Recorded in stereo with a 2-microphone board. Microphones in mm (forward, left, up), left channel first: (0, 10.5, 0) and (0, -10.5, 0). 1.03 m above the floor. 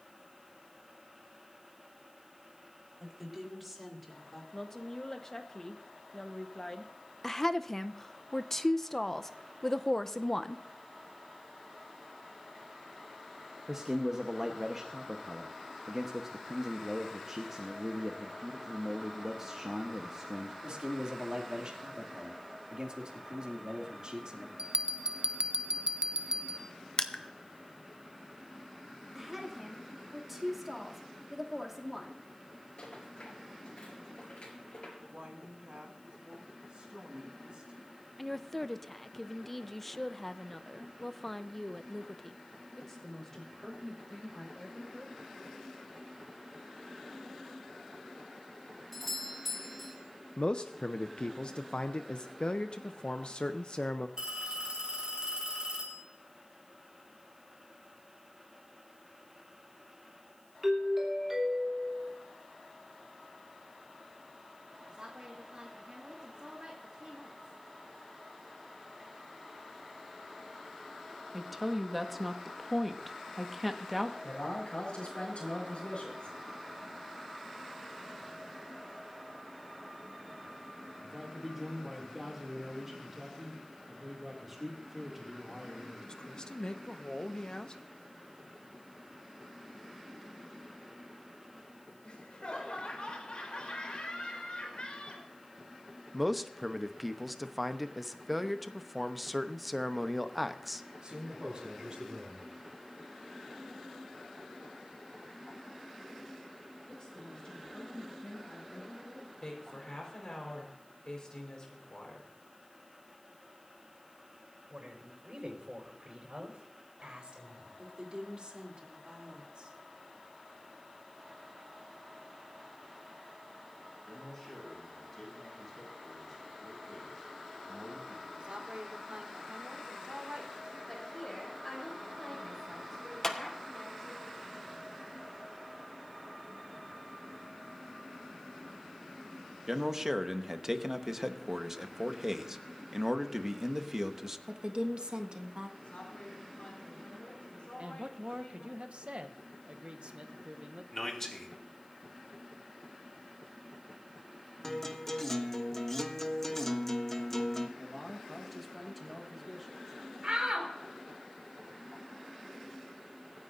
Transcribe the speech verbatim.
Like the dim center. Not a mule exactly, Jan replied. Ahead of him were two stalls with a horse in one. Her skin was of a light reddish copper color, against which the crimson glow of her cheeks and the ruby of her beautifully molded lips shone with a strange. Her skin was of a light reddish copper color, against which the crimson glow of her cheeks and the... Ahead of him were two stalls with a horse in one. And your third attack, if indeed you should have another, will find you at liberty. It's the most important thing I've ever heard. Most primitive peoples defined it as failure to perform certain ceremonies. I tell you, that's not the point. I can't doubt that. Laval caused his friend to know of his wishes. If I could be joined by a thousand railways in Kentucky, I believe I could sweep it clear to the Ohio River. Does Christy make the hole, he asked? Most primitive peoples defined it as failure to perform certain ceremonial acts. Soon the host enters the room. Bake for half an hour. Basting is required. What are you breathing for, Creedhuff? Acid. With the dim scent of violets. General Sherry, take off his headquarters with this. Is operator applying for homework? It's all right. But here, I don't apply myself to the exact answer. General Sheridan had taken up his headquarters at Fort Hays in order to be in the field to stop the dim scent and back. And what more could you have said? Agreed Smith approvingly. Nineteen.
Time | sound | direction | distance
3.0 | a woman speaking | 15° right (ahead or behind) | 4 m
4.5 | a woman speaking | 25° left (ahead or behind) | 1.2 m
7.2 | a woman speaking | 20° left (ahead or behind) | 0.6 m
13.7 | a man speaking | 20° right (ahead or behind) | 1.1 m
20.6 | a man speaking | 45° right (ahead or behind) | 2.5 m
24.6 | a bell | 50° right (ahead or behind) | 1.0 m
27.0 | crushing | 35° left (ahead or behind) | 0.9 m
29.1 | a woman speaking | 5° right (ahead or behind) | 2.5 m
32.8 | a rattle | 65° left (ahead or behind) | 4.5 m
35.0 | a woman speaking | 50° right (ahead or behind) | 7.5 m
38.2 | a woman speaking | 10° left (ahead or behind) | 0.6 m
42.8 | a woman speaking | 15° left (ahead or behind) | 5 m
48.9 | a doorbell | 5° left (ahead or behind) | 1.9 m
50.4 | a man speaking | 55° left (ahead or behind) | 0.6 m
54.2 | a phone ringing | 50° right (ahead or behind) | 5 m
60.6 | a doorbell | 15° right (ahead or behind) | 3 m
64.9 | a woman speaking | 50° right (ahead or behind) | 2.5 m
71.3 | a woman speaking | 5° right (ahead or behind) | 1.3 m
74.2 | a man speaking | 70° left (ahead or behind) | 4.5 m
81.0 | a man speaking | 10° right (ahead or behind) | 2.5 m
86.1 | a man speaking | 45° left (ahead or behind) | 1.0 m
92.0 | laughter | 60° left (ahead or behind) | 3.5 m
96.1 | a man speaking | centre (ahead or behind) | 0.8 m
101.0 | a man speaking | 35° right (ahead or behind) | 7 m
106.9 | a woman speaking | 45° left (ahead or behind) | 6.5 m
109.4 | a woman speaking | 40° left (ahead or behind) | 4.5 m
114.7 | a woman speaking | 60° right (ahead or behind) | 8.5 m
117.8 | a woman speaking | 55° right (ahead or behind) | 3 m
124.0 | a man speaking | 20° left (ahead or behind) | 8.5 m
128.4 | a woman speaking | 60° right (ahead or behind) | 3.5 m
130.9 | a woman speaking | 20° left (ahead or behind) | 6.5 m
133.2 | a clap | 25° left (ahead or behind) | 1.5 m
139.7 | a man speaking | 20° right (ahead or behind) | 1.1 m
144.5 | a woman speaking | 50° right (ahead or behind) | 1.5 m
145.8 | a woman speaking | 85° left | 4.5 m
147.8 | a man speaking | 65° right (ahead or behind) | 1.2 m
150.9 | a man speaking | 20° left (ahead or behind) | 2.5 m
154.6 | a guitar | 25° left (ahead or behind) | 1.1 m
157.8 | a man speaking | 5° left (ahead or behind) | 1.3 m
160.2 | a shout | 45° right (ahead or behind) | 4.5 m